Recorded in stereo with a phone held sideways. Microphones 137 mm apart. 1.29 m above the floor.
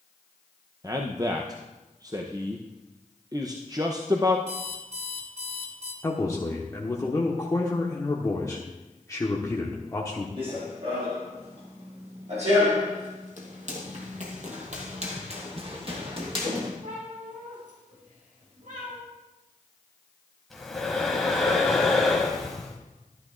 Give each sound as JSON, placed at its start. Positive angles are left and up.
{"t": 0.8, "sound": "a man speaking", "side_deg": -30, "distance_m": 0.6}
{"t": 4.5, "sound": "an alarm clock", "side_deg": -55, "distance_m": 2.5}
{"t": 6.0, "sound": "a man speaking", "side_deg": 25, "distance_m": 1.1}
{"t": 10.4, "sound": "running footsteps", "side_deg": -45, "distance_m": 4.5}
{"t": 16.8, "sound": "a cat meowing", "side_deg": -70, "distance_m": 5.0}
{"t": 20.5, "sound": "breathing", "side_deg": 0, "distance_m": 1.7}